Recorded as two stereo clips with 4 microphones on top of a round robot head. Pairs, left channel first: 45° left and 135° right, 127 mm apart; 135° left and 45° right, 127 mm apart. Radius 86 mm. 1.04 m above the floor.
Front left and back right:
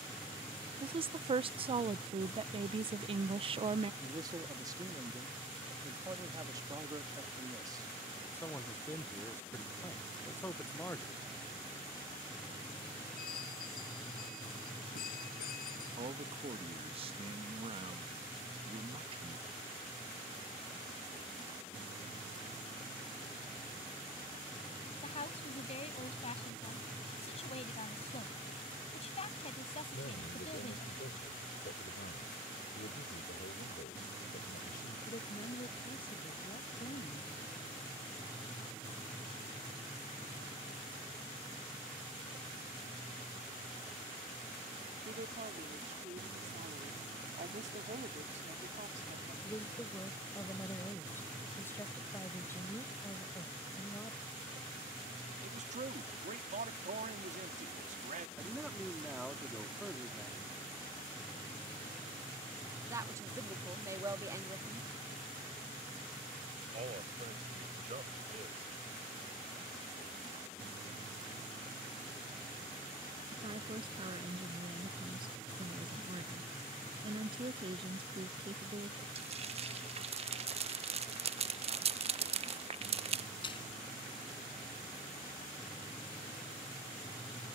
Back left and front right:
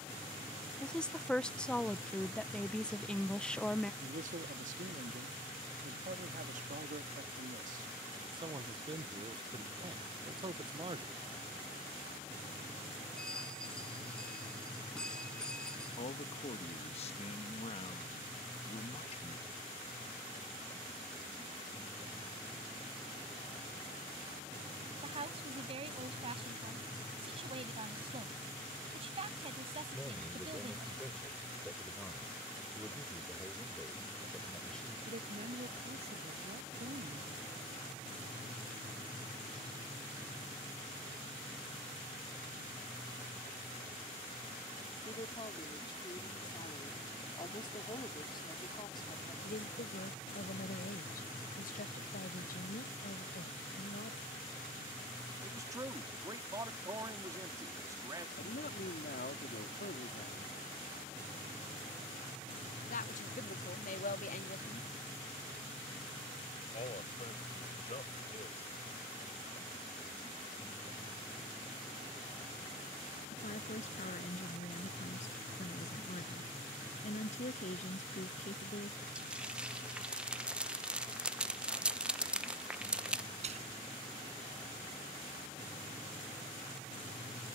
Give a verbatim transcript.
This is the first solid food that babies of English or men. The whistle of a steam engine would hardly have a stronger effect than this. Someone who's been here is pretty quick. Let's hope it's Margaret. All the courtiers standing around were watching it. The house was a very old-fashioned home, situated on a slope, which fact had necessitated the building. But if none were possible, what then? The Republic was free and following, almost the whole of its of the concept of the figure of the Middle Age, constructed by the genius of the North. It was true. The great auditorium was empty. It's correct. I do not mean now to go further back. That which is biblical may well be Anglican. All our friends jump in. Five horsepower engine ran across the northern Oregon, and on two occasions proved capable of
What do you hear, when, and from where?
0.8 s a woman speaking: 145° right
4.0 s a man speaking: 70° right
8.2 s a man speaking: 20° right
13.2 s a bell: 50° left
16.0 s a man speaking: 175° left
25.0 s a woman speaking: straight ahead
29.9 s a man speaking: 50° left
35.1 s a woman speaking: 5° right
45.0 s a woman speaking: 170° right
49.4 s a woman speaking: 120° left
55.4 s a man speaking: 110° right
58.4 s a man speaking: 135° left
62.9 s a woman speaking: 155° left
66.7 s a man speaking: straight behind
73.3 s a woman speaking: 170° left
79.2 s frying: 125° right
83.4 s a splash: 10° right